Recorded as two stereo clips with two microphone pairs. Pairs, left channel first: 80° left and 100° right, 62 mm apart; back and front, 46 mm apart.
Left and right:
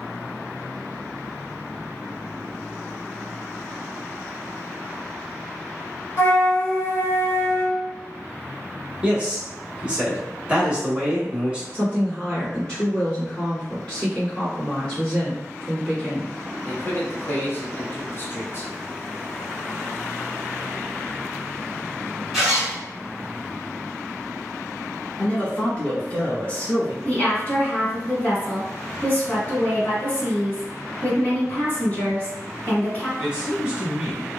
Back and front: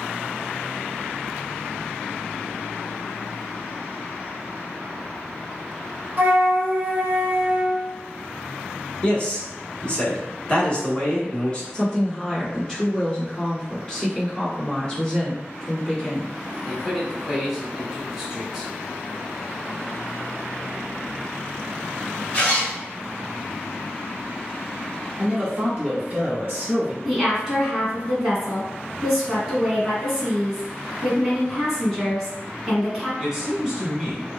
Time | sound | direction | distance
6.2 | a flute | 45° left | 0.8 m
9.0 | a man speaking | 150° right | 1.1 m
11.7 | a woman speaking | 135° left | 1.7 m
16.6 | a man speaking | 80° left | 1.2 m
22.3 | a zipper | straight behind | 1.5 m
25.2 | a man speaking | 30° left | 1.2 m
27.1 | a woman speaking | 100° left | 1.3 m
33.2 | a man speaking | 65° right | 1.2 m